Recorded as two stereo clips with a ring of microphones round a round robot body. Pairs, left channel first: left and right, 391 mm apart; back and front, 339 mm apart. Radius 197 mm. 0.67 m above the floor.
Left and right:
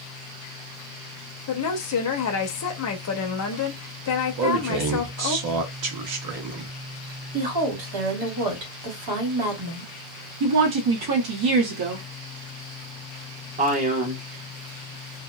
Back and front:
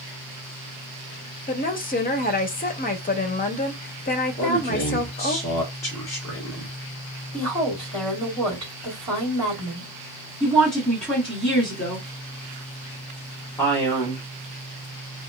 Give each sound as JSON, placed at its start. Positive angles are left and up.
{"t": 1.5, "sound": "a woman speaking", "azimuth_deg": 125, "distance_m": 0.6}
{"t": 4.4, "sound": "a man speaking", "azimuth_deg": -100, "distance_m": 0.7}
{"t": 7.3, "sound": "a woman speaking", "azimuth_deg": -75, "distance_m": 1.4}
{"t": 10.4, "sound": "a woman speaking", "azimuth_deg": -95, "distance_m": 1.2}
{"t": 13.6, "sound": "a man speaking", "azimuth_deg": -110, "distance_m": 0.9}